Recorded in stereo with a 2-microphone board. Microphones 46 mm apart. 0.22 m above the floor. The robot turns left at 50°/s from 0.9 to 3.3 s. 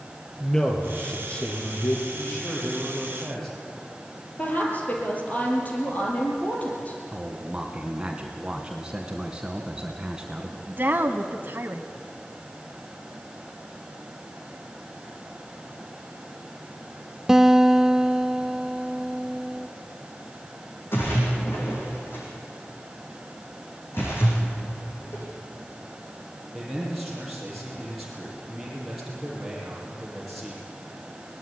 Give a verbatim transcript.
No, Sailor did. Sure, they were grotesque. Perhaps because I'm too unimportant. Oh, mocking magic watch, I said to myself as I passed out of... Down with the tyrant. They then discharged Stacy and his crew, who made the best of their way out of the Red Sea.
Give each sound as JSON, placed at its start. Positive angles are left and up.
{"t": 0.4, "sound": "a man speaking", "azimuth_deg": 165, "distance_m": 4.0}
{"t": 2.2, "sound": "a man speaking", "azimuth_deg": 60, "distance_m": 8.0}
{"t": 4.4, "sound": "a woman speaking", "side_deg": 35, "distance_m": 6.0}
{"t": 7.1, "sound": "a man speaking", "side_deg": -15, "distance_m": 1.8}
{"t": 10.7, "sound": "a woman speaking", "side_deg": -45, "distance_m": 1.4}
{"t": 17.3, "sound": "a guitar", "side_deg": -10, "distance_m": 0.6}
{"t": 20.9, "sound": "a splash", "side_deg": 60, "distance_m": 9.0}
{"t": 26.5, "sound": "a man speaking", "side_deg": -5, "distance_m": 7.0}